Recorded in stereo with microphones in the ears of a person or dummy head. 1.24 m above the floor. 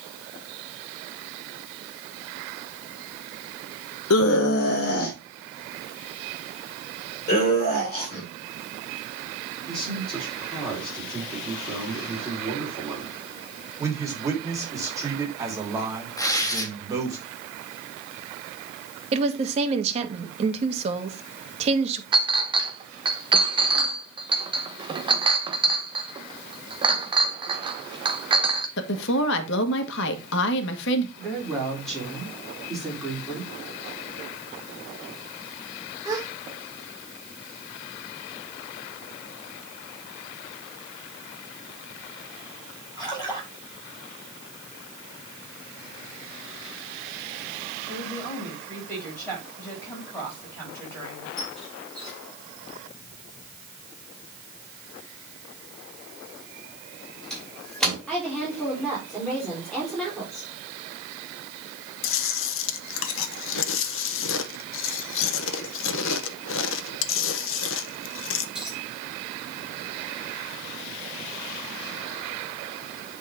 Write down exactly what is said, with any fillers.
He seemed surprised to think that we found anything wonderful in it. When his witness is treated as a lie, then those... It was the same enchantment in Two Souls, tinged... But before I blow my pipe, I and my friend... Very well, Jim, he said briefly. It was the only three-figure check which had come across the counter during the night. I have a handful of nuts and raisins and some apples.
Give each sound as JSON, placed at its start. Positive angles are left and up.
{"t": 4.1, "sound": "a scream", "side_deg": 80, "distance_m": 0.8}
{"t": 9.7, "sound": "a man speaking", "side_deg": 5, "distance_m": 4.0}
{"t": 13.8, "sound": "a man speaking", "side_deg": -15, "distance_m": 3.0}
{"t": 16.2, "sound": "tearing paper", "side_deg": 20, "distance_m": 1.3}
{"t": 19.1, "sound": "a woman speaking", "side_deg": -35, "distance_m": 1.6}
{"t": 22.1, "sound": "a clink", "side_deg": -25, "distance_m": 0.8}
{"t": 28.8, "sound": "a woman speaking", "side_deg": 65, "distance_m": 1.3}
{"t": 31.2, "sound": "a woman speaking", "side_deg": 0, "distance_m": 3.5}
{"t": 36.0, "sound": "a gasp", "side_deg": -15, "distance_m": 1.7}
{"t": 43.0, "sound": "a splash", "side_deg": 20, "distance_m": 5.5}
{"t": 47.9, "sound": "a woman speaking", "side_deg": 10, "distance_m": 5.0}
{"t": 51.4, "sound": "a squeak", "side_deg": 5, "distance_m": 3.5}
{"t": 58.1, "sound": "a woman speaking", "side_deg": 5, "distance_m": 4.5}
{"t": 62.0, "sound": "chewing", "side_deg": 65, "distance_m": 1.0}
{"t": 68.5, "sound": "a dropped coin", "side_deg": 0, "distance_m": 3.5}